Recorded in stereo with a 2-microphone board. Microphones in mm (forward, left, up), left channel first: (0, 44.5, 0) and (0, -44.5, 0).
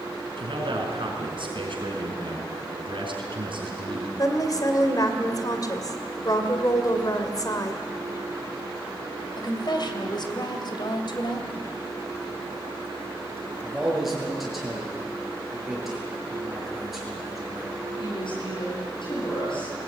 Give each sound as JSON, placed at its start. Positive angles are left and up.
{"t": 0.4, "sound": "a man speaking", "side_deg": -70, "distance_m": 5.0}
{"t": 4.2, "sound": "a woman speaking", "side_deg": 45, "distance_m": 2.0}
{"t": 9.4, "sound": "a woman speaking", "side_deg": 55, "distance_m": 2.5}
{"t": 13.6, "sound": "a man speaking", "side_deg": 0, "distance_m": 7.0}
{"t": 18.0, "sound": "a woman speaking", "side_deg": 65, "distance_m": 8.0}